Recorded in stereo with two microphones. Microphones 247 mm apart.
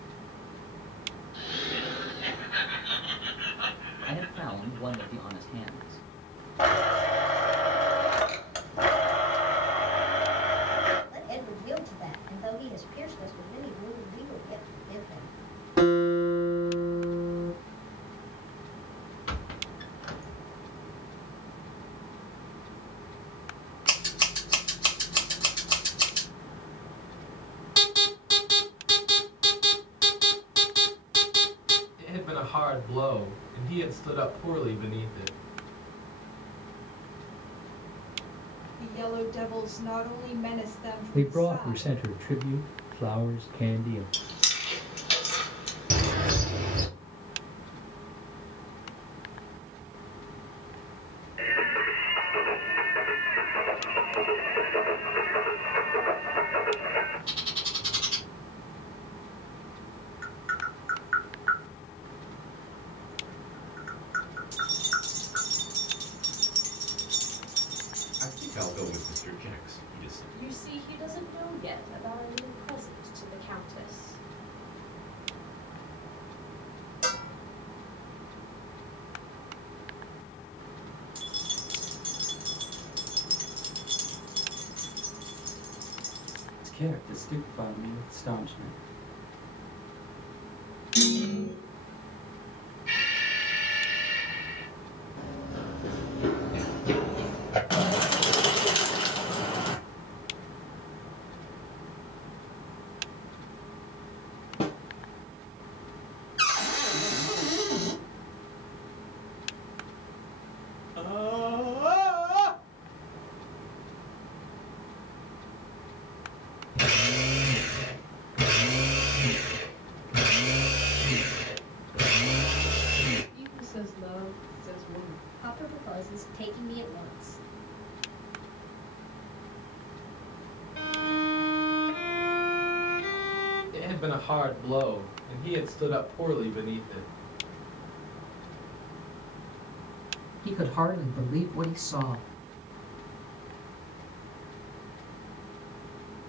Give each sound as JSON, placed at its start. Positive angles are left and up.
{"t": 1.3, "sound": "laughter", "side_deg": 25, "distance_m": 1.6}
{"t": 4.1, "sound": "a man speaking", "side_deg": 5, "distance_m": 0.9}
{"t": 6.6, "sound": "a blender", "side_deg": 30, "distance_m": 0.7}
{"t": 11.1, "sound": "a woman speaking", "side_deg": 15, "distance_m": 1.9}
{"t": 15.8, "sound": "a guitar", "side_deg": -20, "distance_m": 1.4}
{"t": 19.3, "sound": "a squeak", "side_deg": 75, "distance_m": 0.6}
{"t": 23.9, "sound": "scissors", "side_deg": 20, "distance_m": 1.1}
{"t": 27.8, "sound": "an alarm", "side_deg": 15, "distance_m": 1.9}
{"t": 32.0, "sound": "a man speaking", "side_deg": -5, "distance_m": 2.0}
{"t": 38.8, "sound": "a woman speaking", "side_deg": 15, "distance_m": 1.7}
{"t": 41.1, "sound": "a man speaking", "side_deg": -10, "distance_m": 0.8}
{"t": 44.1, "sound": "chewing", "side_deg": 25, "distance_m": 0.9}
{"t": 45.9, "sound": "a bird", "side_deg": -35, "distance_m": 0.7}
{"t": 51.4, "sound": "singing", "side_deg": 15, "distance_m": 0.8}
{"t": 57.3, "sound": "a bird", "side_deg": -25, "distance_m": 1.5}
{"t": 60.2, "sound": "tapping", "side_deg": -60, "distance_m": 1.2}
{"t": 64.5, "sound": "keys jangling", "side_deg": -30, "distance_m": 1.3}
{"t": 68.2, "sound": "a man speaking", "side_deg": -45, "distance_m": 1.5}
{"t": 70.3, "sound": "a woman speaking", "side_deg": -20, "distance_m": 1.4}
{"t": 77.0, "sound": "a bell", "side_deg": -35, "distance_m": 1.1}
{"t": 81.2, "sound": "keys jangling", "side_deg": -20, "distance_m": 0.6}
{"t": 86.6, "sound": "a man speaking", "side_deg": 40, "distance_m": 1.6}
{"t": 91.0, "sound": "a clunk", "side_deg": 50, "distance_m": 0.8}
{"t": 92.9, "sound": "an alarm", "side_deg": 40, "distance_m": 2.0}
{"t": 95.2, "sound": "running footsteps", "side_deg": 60, "distance_m": 0.8}
{"t": 97.7, "sound": "a bird", "side_deg": 20, "distance_m": 0.7}
{"t": 104.6, "sound": "a snare drum", "side_deg": 25, "distance_m": 0.5}
{"t": 106.4, "sound": "a cupboard door", "side_deg": 45, "distance_m": 0.8}
{"t": 111.0, "sound": "a scream", "side_deg": 35, "distance_m": 1.3}
{"t": 116.8, "sound": "a blender", "side_deg": 45, "distance_m": 2.0}
{"t": 123.3, "sound": "a woman speaking", "side_deg": 20, "distance_m": 1.5}
{"t": 125.4, "sound": "a woman speaking", "side_deg": 40, "distance_m": 1.9}
{"t": 130.8, "sound": "a violin", "side_deg": 60, "distance_m": 0.6}
{"t": 133.7, "sound": "a man speaking", "side_deg": -20, "distance_m": 1.2}
{"t": 140.4, "sound": "a woman speaking", "side_deg": -15, "distance_m": 2.0}